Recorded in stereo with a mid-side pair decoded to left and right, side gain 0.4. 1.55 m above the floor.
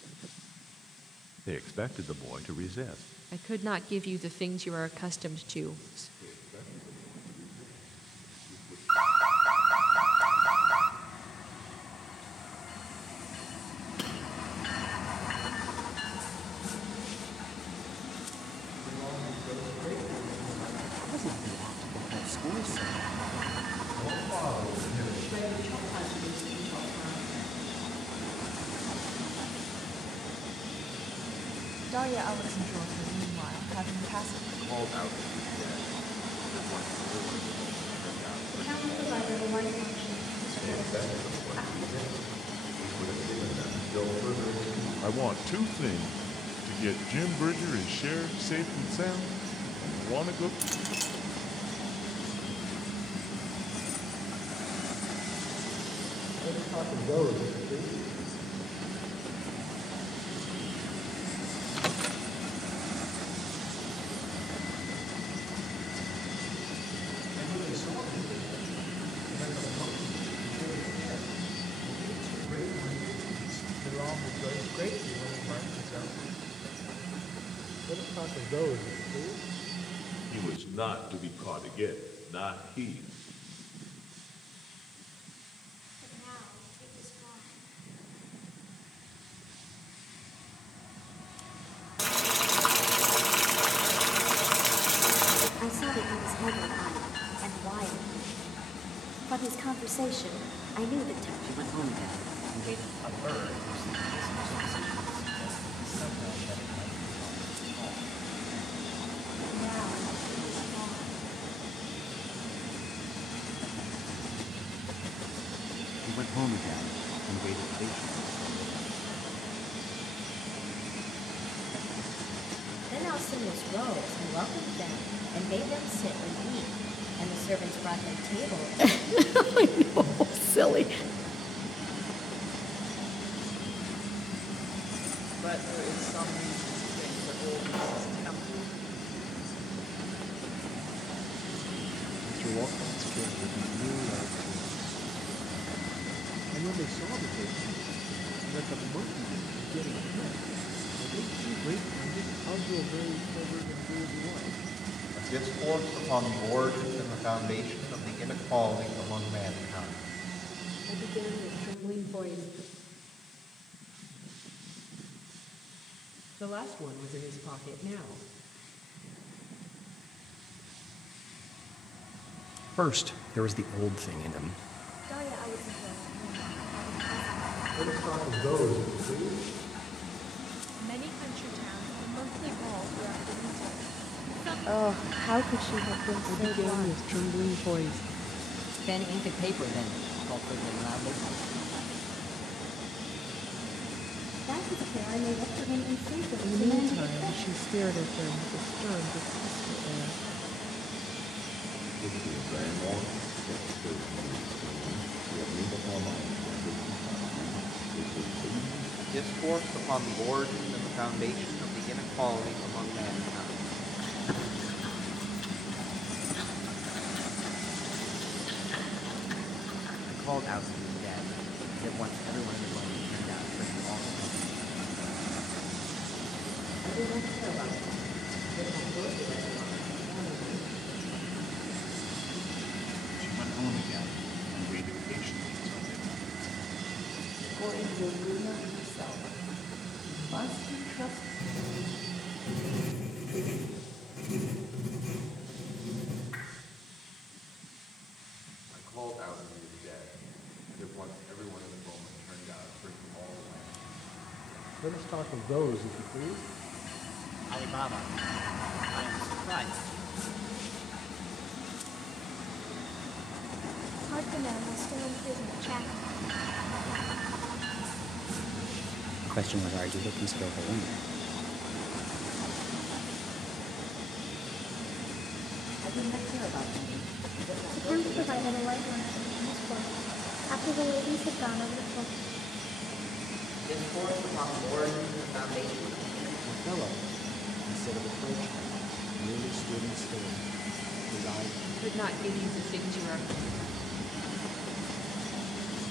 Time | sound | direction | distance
1.5 | a man speaking | 5° right | 0.6 m
3.3 | a woman speaking | 20° right | 0.5 m
6.2 | a man speaking | 60° left | 2.5 m
8.9 | an alarm | 25° right | 1.0 m
14.0 | breaking glass | 45° left | 7 m
18.8 | a man speaking | 65° left | 9 m
20.9 | a woman speaking | 45° right | 1.0 m
24.0 | a man speaking | 30° left | 7 m
25.3 | a woman speaking | 70° left | 5 m
31.9 | a woman speaking | 45° right | 1.4 m
34.5 | a man speaking | 55° left | 2 m
38.5 | a woman speaking | 55° left | 10 m
40.6 | a man speaking | 65° left | 5 m
45.0 | a man speaking | 45° left | 0.6 m
50.6 | a clink | straight ahead | 1.3 m
56.4 | a man speaking | 40° left | 5.5 m
61.5 | a microwave | 5° left | 0.8 m
67.4 | a man speaking | 30° left | 7.5 m
73.8 | a man speaking | straight ahead | 2 m
77.9 | a man speaking | 45° right | 1.3 m
80.3 | a man speaking | 55° left | 1.9 m
86.0 | a woman speaking | 65° left | 6.5 m
92.0 | boiling | straight ahead | 1.1 m
95.6 | a woman speaking | 30° left | 3 m
101.4 | a man speaking | 60° right | 0.9 m
103.0 | a man speaking | 20° left | 3.5 m
109.4 | a woman speaking | 70° left | 2.5 m
116.0 | a man speaking | 65° left | 0.6 m
122.9 | a woman speaking | 40° left | 2 m
128.8 | a giggle | 20° left | 0.8 m
135.4 | a woman speaking | 55° left | 1.8 m
137.7 | a pop | 60° left | 7.5 m
142.2 | a man speaking | 30° left | 1.6 m
146.5 | a man speaking | 30° right | 0.8 m
152.5 | a man speaking | 65° left | 0.5 m
155.2 | a man speaking | 25° left | 4 m
160.9 | a woman speaking | 50° left | 4.5 m
166.4 | a woman speaking | 45° left | 1.8 m
172.8 | a man speaking | 25° left | 0.8 m
175.1 | a woman speaking | 55° left | 2 m
177.8 | a man speaking | 30° left | 5 m
180.8 | a woman speaking | 55° right | 0.7 m
184.7 | a woman speaking | 10° left | 0.5 m
186.3 | a woman speaking | 35° left | 0.5 m
188.9 | a man speaking | 35° left | 1.2 m
194.5 | a woman speaking | 45° left | 2 m
196.4 | a woman speaking | 35° right | 0.6 m
202.0 | a man speaking | 10° left | 1.9 m
209.0 | a man speaking | 10° right | 1.6 m
214.0 | chewing | 60° left | 4 m
220.1 | a man speaking | 65° left | 0.9 m
226.8 | a woman speaking | 65° left | 7 m
233.2 | a man speaking | 50° left | 4 m
237.4 | a woman speaking | 40° left | 4.5 m
241.4 | writing | 65° left | 6 m
246.3 | a whoosh | 50° left | 8.5 m
248.7 | a man speaking | 55° left | 4.5 m
254.8 | a man speaking | 70° left | 1.0 m
257.5 | a man speaking | 30° left | 1.4 m
264.1 | a woman speaking | 15° right | 1.3 m
269.2 | a man speaking | 30° right | 0.7 m
275.8 | a woman speaking | 60° left | 2.5 m
277.8 | a woman speaking | 35° left | 1.3 m
283.5 | a man speaking | 50° left | 7 m
286.4 | a man speaking | 5° right | 1.6 m
291.6 | a woman speaking | 45° left | 3.5 m
293.3 | a pop | 55° left | 3.5 m